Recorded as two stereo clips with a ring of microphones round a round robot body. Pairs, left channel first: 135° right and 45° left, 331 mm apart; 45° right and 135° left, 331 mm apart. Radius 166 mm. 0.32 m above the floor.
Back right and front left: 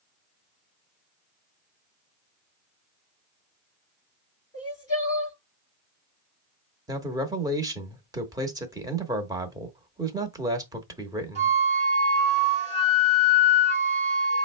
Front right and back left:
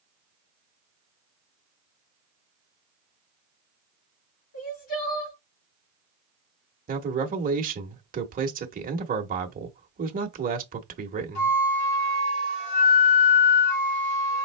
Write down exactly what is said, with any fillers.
Please don't. Now, the Revelation, though placed at the end of our Bible, was not the last book to be written.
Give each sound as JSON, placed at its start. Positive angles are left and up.
{"t": 4.5, "sound": "crying", "azimuth_deg": -55, "distance_m": 4.0}
{"t": 6.9, "sound": "a man speaking", "azimuth_deg": 110, "distance_m": 1.0}
{"t": 11.3, "sound": "a flute", "azimuth_deg": -25, "distance_m": 2.5}